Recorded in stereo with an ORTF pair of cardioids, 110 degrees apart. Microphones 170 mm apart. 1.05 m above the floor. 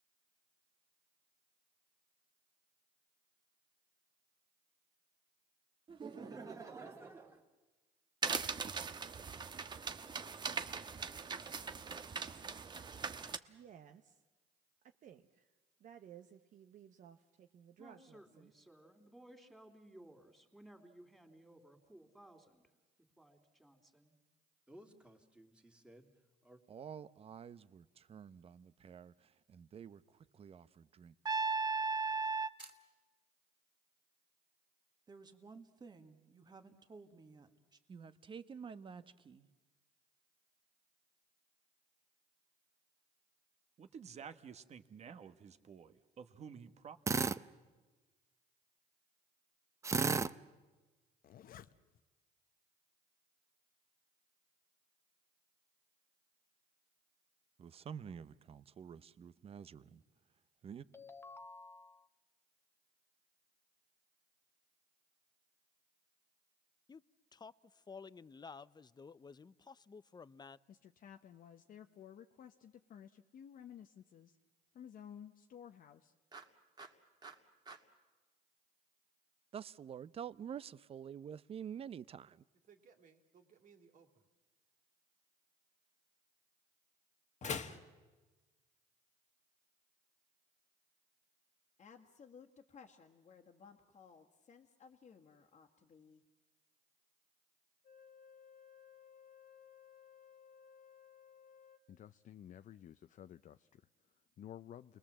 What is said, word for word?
Yes, I think. That is, if he leaves off taking the drug. Most certainly, sir. The boy shall be yours, whenever you hand me over a cool thousand, replied Johnson. Those costumes, he said, are... All eyes were turned on the pair, and they were quickly offered drinks. There is one thing you haven't told me yet. You have taken my latchkey. What did Zacchaeus think now of his boy, of whom he pro- The summoning of the council rested with Mazarin, and the You talk of falling in love as though it was impossible for a man... Mister Tappan was, therefore, requested to furnish a few reminiscences from his own storehouse. Thus the Lord dealt mercifully with me many times. If they get me, they'll get me in the open. Absolute depression, where the bump called sense of humor ought to be. In dusting, never use a feather duster, nor rub the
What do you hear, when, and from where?
5.9 s laughter: 30° right, 1.3 m; by 7.4 s 10° right, 2.5 m
8.2 s a crack: 25° right, 0.9 m
13.5 s a woman speaking: 50° right, 1.0 m
17.8 s a woman speaking: straight ahead, 3 m
24.7 s a man speaking: 5° right, 2.5 m
26.7 s a man speaking: 35° right, 0.8 m
31.2 s a trumpet: 25° right, 0.9 m
32.6 s a camera shutter: 5° right, 3 m
35.1 s a woman speaking: 25° right, 1.9 m
37.9 s a woman speaking: 30° right, 1.1 m
43.8 s a man speaking: 40° right, 1.2 m
47.1 s a drill: 15° right, 0.6 m
51.2 s a zipper: 60° left, 0.8 m
57.6 s a man speaking: 35° right, 0.8 m
60.9 s a ringtone: 15° left, 0.8 m
66.9 s a man speaking: 25° left, 0.6 m
70.7 s a woman speaking: 55° left, 0.9 m
76.3 s a clap: 25° right, 2 m
79.5 s a man speaking: 35° right, 0.5 m
82.5 s a man speaking: 50° right, 2.5 m
87.4 s a door slam: 45° left, 1.6 m
91.8 s a woman speaking: 45° left, 1.7 m
97.8 s a flute: 55° left, 1.8 m
101.9 s a man speaking: 50° left, 0.5 m